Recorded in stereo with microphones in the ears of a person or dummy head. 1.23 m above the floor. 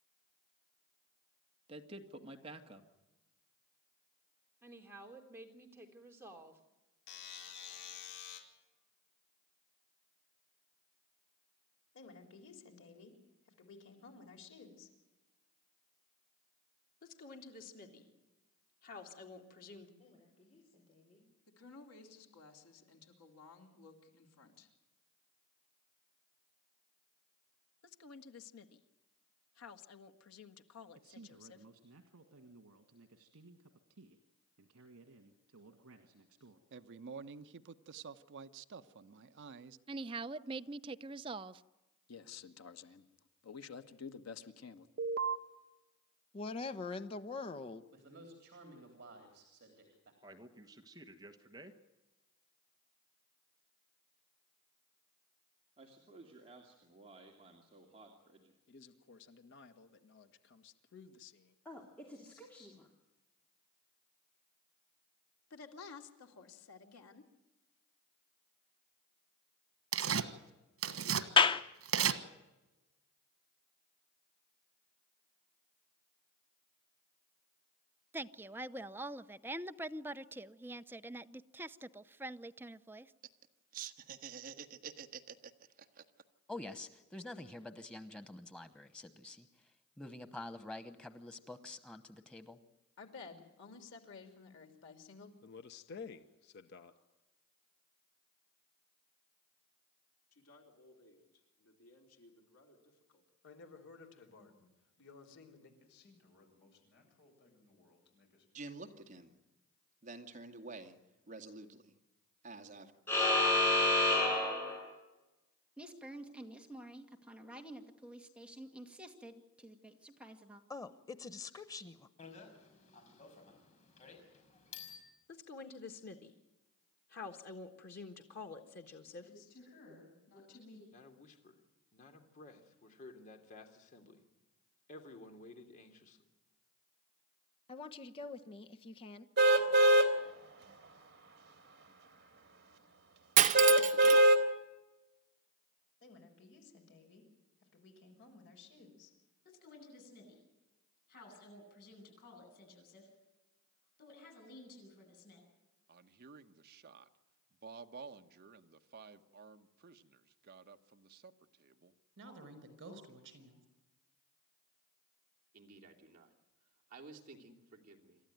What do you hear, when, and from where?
1.7 s a man speaking: 25° right (ahead or behind), 2 m
4.6 s a woman speaking: 5° right (ahead or behind), 3.5 m
7.1 s a buzzer: 70° left (ahead or behind), 4 m
11.9 s a woman speaking: 60° left (ahead or behind), 4 m
17.0 s a woman speaking: 60° left (ahead or behind), 3.5 m
20.0 s a woman speaking: 40° left (ahead or behind), 4.5 m
21.5 s a woman speaking: 80° left, 4 m
27.8 s a woman speaking: 80° left, 1.5 m
30.9 s a man speaking: 70° right (ahead or behind), 1.6 m
36.7 s a man speaking: 60° right (ahead or behind), 0.8 m
39.9 s a woman speaking: 25° right (ahead or behind), 0.6 m
42.1 s a man speaking: 70° left (ahead or behind), 1.4 m
45.0 s an alarm: 50° right (ahead or behind), 1.4 m
46.3 s a woman speaking: 40° left (ahead or behind), 1.2 m
47.9 s a man speaking: 55° right (ahead or behind), 3.5 m
50.2 s a man speaking: 15° right (ahead or behind), 1.3 m
55.8 s a man speaking: 25° right (ahead or behind), 2.5 m
58.7 s a man speaking: 75° left (ahead or behind), 2 m
61.6 s a woman speaking: 15° left (ahead or behind), 3 m
65.5 s a woman speaking: 80° left, 2.5 m
69.9 s tearing paper: 65° right (ahead or behind), 1.2 m
71.4 s a clap: 20° left (ahead or behind), 0.6 m
78.1 s a woman speaking: 10° right (ahead or behind), 0.6 m
83.2 s laughter: 40° right (ahead or behind), 1.3 m
86.5 s a man speaking: centre (ahead or behind), 1.0 m
93.0 s a woman speaking: 55° left (ahead or behind), 3 m
95.4 s a man speaking: 55° left (ahead or behind), 1.0 m
100.3 s a man speaking: 80° left, 4.5 m
103.4 s a man speaking: 80° left, 4 m
105.8 s a man speaking: 65° left (ahead or behind), 7.5 m
108.5 s a man speaking: 35° right (ahead or behind), 2 m
113.1 s a car horn: 15° left (ahead or behind), 10 m
115.8 s a woman speaking: centre (ahead or behind), 2.5 m
120.7 s a woman speaking: 10° left (ahead or behind), 1.0 m
122.2 s a bicycle bell: 45° left (ahead or behind), 5.5 m
125.3 s a woman speaking: 45° left (ahead or behind), 1.3 m
129.2 s a woman speaking: 60° left (ahead or behind), 7.5 m
130.9 s a man speaking: 50° left (ahead or behind), 3 m
137.7 s a woman speaking: 35° left (ahead or behind), 1.3 m
139.4 s a car horn: 55° right (ahead or behind), 2.5 m
143.4 s cutlery clinking: 45° right (ahead or behind), 0.6 m
146.0 s a woman speaking: 75° left (ahead or behind), 6.5 m
149.4 s a woman speaking: 60° left (ahead or behind), 10 m
155.9 s a man speaking: 50° right (ahead or behind), 1.1 m
162.2 s a woman speaking: 60° right (ahead or behind), 5 m
165.5 s a man speaking: 40° right (ahead or behind), 3 m